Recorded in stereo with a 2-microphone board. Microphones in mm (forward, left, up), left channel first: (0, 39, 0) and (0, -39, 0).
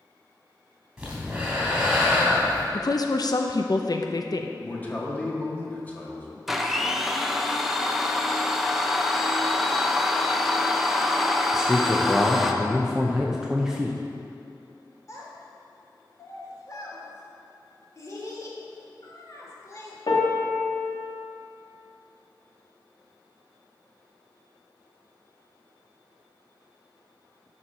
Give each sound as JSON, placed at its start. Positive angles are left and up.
{"t": 1.0, "sound": "breathing", "side_deg": -10, "distance_m": 3.0}
{"t": 2.7, "sound": "a woman speaking", "side_deg": 55, "distance_m": 0.5}
{"t": 4.6, "sound": "a man speaking", "side_deg": 20, "distance_m": 1.6}
{"t": 6.5, "sound": "a blender", "side_deg": 0, "distance_m": 0.6}
{"t": 11.5, "sound": "a man speaking", "side_deg": -5, "distance_m": 0.6}
{"t": 15.1, "sound": "a child speaking", "side_deg": 40, "distance_m": 2.0}
{"t": 20.1, "sound": "a piano", "side_deg": 65, "distance_m": 1.2}